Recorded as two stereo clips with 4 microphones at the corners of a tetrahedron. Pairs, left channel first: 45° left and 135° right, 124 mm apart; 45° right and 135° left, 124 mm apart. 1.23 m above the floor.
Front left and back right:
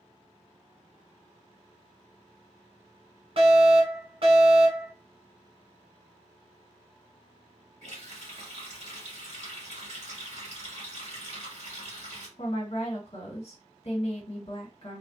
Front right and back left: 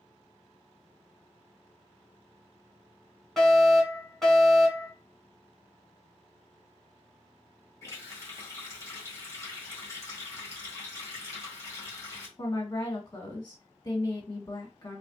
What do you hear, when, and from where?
3.4 s a fire alarm: 135° right, 1.4 m
7.8 s a running tap: 110° right, 2.0 m
12.4 s a woman speaking: 10° left, 1.5 m